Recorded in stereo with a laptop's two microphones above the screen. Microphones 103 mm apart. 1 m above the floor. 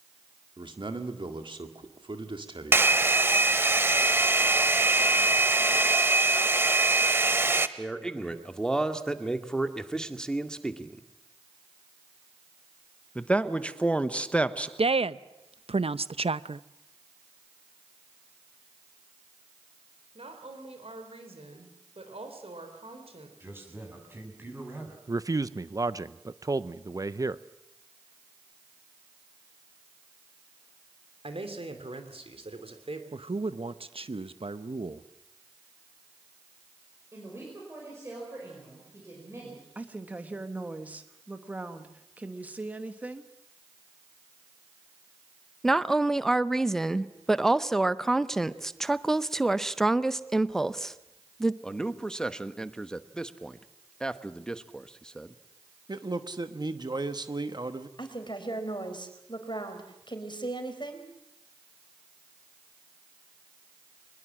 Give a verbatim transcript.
There was none in the village so quick-footed as Teddy. They are ignorant of laws that make for efficiency in speaking. But that which formed steps... Dead, pronounced the Chakra. Not only our reason, but also our conscience. Just then up came Peter Rabbit. He refused me lodging, but told me the way here. I may say in parentheses that it was a favor. Well, who would want to choose by rule? In the week before they sailed for England, he did many. I think I hear a noise. Look round. Can you see anything? Not only our reason, but also our conscience truckles to our strongest impulse. The a new procession enters at this point, after the discourse, he said. It looks at me joyously out of... I think I hear a noise. Look round. Can you see anything?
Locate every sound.
0.6 s a man speaking: 55° right (ahead or behind), 1.9 m
2.7 s a hair dryer: 20° right (ahead or behind), 0.8 m
7.8 s a man speaking: 5° left (ahead or behind), 2.0 m
13.2 s a man speaking: 10° left (ahead or behind), 1.2 m
14.8 s a woman speaking: 70° right (ahead or behind), 0.6 m
20.1 s a woman speaking: 75° right (ahead or behind), 3.5 m
23.4 s a man speaking: 20° right (ahead or behind), 7 m
25.1 s a man speaking: 35° right (ahead or behind), 0.7 m
31.2 s a man speaking: 70° right (ahead or behind), 3 m
33.1 s a man speaking: 65° right (ahead or behind), 1.0 m
37.1 s a woman speaking: 25° right (ahead or behind), 5 m
39.8 s a woman speaking: 15° right (ahead or behind), 1.3 m
45.6 s a woman speaking: 5° left (ahead or behind), 0.5 m
51.6 s a man speaking: 5° left (ahead or behind), 1.3 m
55.9 s a man speaking: 45° right (ahead or behind), 1.1 m
58.0 s a woman speaking: 50° left (ahead or behind), 4 m